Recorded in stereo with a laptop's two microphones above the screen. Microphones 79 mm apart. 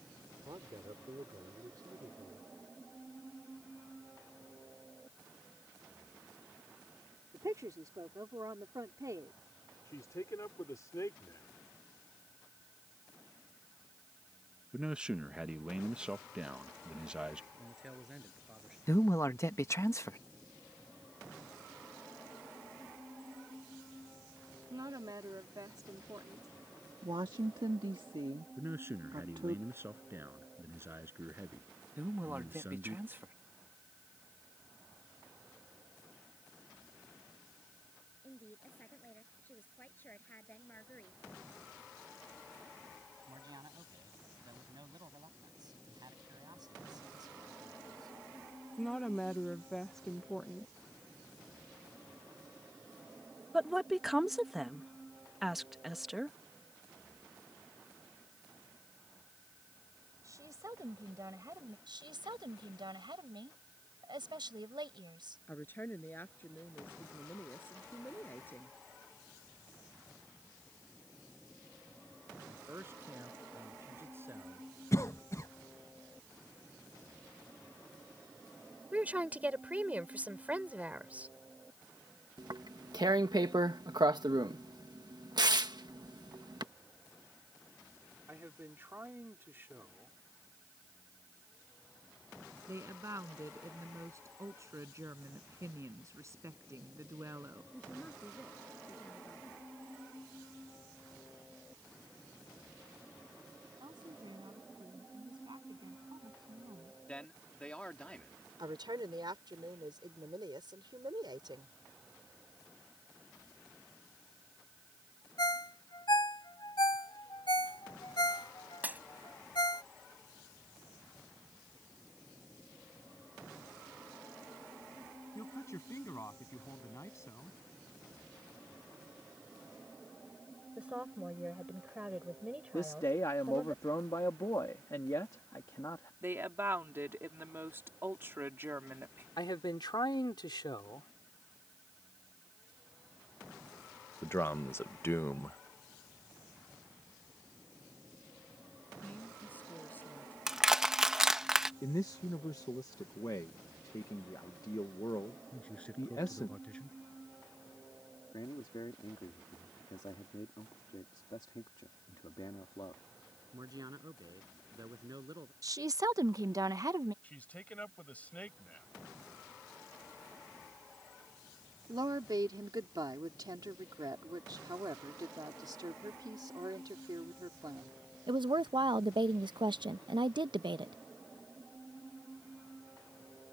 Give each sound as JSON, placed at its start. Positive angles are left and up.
{"t": 0.5, "sound": "a man speaking", "side_deg": -65}
{"t": 7.3, "sound": "a woman speaking", "side_deg": -50}
{"t": 9.8, "sound": "a man speaking", "side_deg": 45}
{"t": 14.7, "sound": "a man speaking", "side_deg": -10}
{"t": 17.5, "sound": "a man speaking", "side_deg": -5}
{"t": 18.9, "sound": "a man speaking", "side_deg": 40}
{"t": 24.7, "sound": "a woman speaking", "side_deg": -50}
{"t": 27.0, "sound": "a woman speaking", "side_deg": -85}
{"t": 28.6, "sound": "a man speaking", "side_deg": -30}
{"t": 32.0, "sound": "a man speaking", "side_deg": -25}
{"t": 38.2, "sound": "a woman speaking", "side_deg": 25}
{"t": 43.3, "sound": "a man speaking", "side_deg": -60}
{"t": 48.8, "sound": "a woman speaking", "side_deg": 5}
{"t": 53.5, "sound": "a woman speaking", "side_deg": -5}
{"t": 60.2, "sound": "a woman speaking", "side_deg": -45}
{"t": 61.9, "sound": "a woman speaking", "side_deg": -75}
{"t": 65.5, "sound": "a woman speaking", "side_deg": 25}
{"t": 72.5, "sound": "a man speaking", "side_deg": -30}
{"t": 74.9, "sound": "a cough", "side_deg": 40}
{"t": 78.9, "sound": "a woman speaking", "side_deg": -20}
{"t": 82.4, "sound": "tearing paper", "side_deg": -65}
{"t": 88.3, "sound": "a man speaking", "side_deg": -30}
{"t": 92.7, "sound": "a woman speaking", "side_deg": -40}
{"t": 97.7, "sound": "a woman speaking", "side_deg": 15}
{"t": 103.8, "sound": "a woman speaking", "side_deg": -75}
{"t": 107.1, "sound": "a man speaking", "side_deg": 15}
{"t": 108.6, "sound": "a woman speaking", "side_deg": -70}
{"t": 115.4, "sound": "a ringtone", "side_deg": 75}
{"t": 118.8, "sound": "breaking glass", "side_deg": -20}
{"t": 125.3, "sound": "a man speaking", "side_deg": 35}
{"t": 130.8, "sound": "a woman speaking", "side_deg": -15}
{"t": 132.7, "sound": "a man speaking", "side_deg": 45}
{"t": 136.2, "sound": "a woman speaking", "side_deg": -30}
{"t": 139.4, "sound": "a man speaking", "side_deg": 70}
{"t": 144.2, "sound": "a man speaking", "side_deg": 30}
{"t": 149.0, "sound": "a woman speaking", "side_deg": 20}
{"t": 150.5, "sound": "crushing", "side_deg": -5}
{"t": 151.8, "sound": "a man speaking", "side_deg": 50}
{"t": 155.5, "sound": "a man speaking", "side_deg": 15}
{"t": 158.3, "sound": "a man speaking", "side_deg": 75}
{"t": 163.5, "sound": "a man speaking", "side_deg": -55}
{"t": 165.6, "sound": "a woman speaking", "side_deg": -50}
{"t": 167.2, "sound": "a man speaking", "side_deg": 20}
{"t": 171.9, "sound": "a woman speaking", "side_deg": -60}
{"t": 178.3, "sound": "a woman speaking", "side_deg": -80}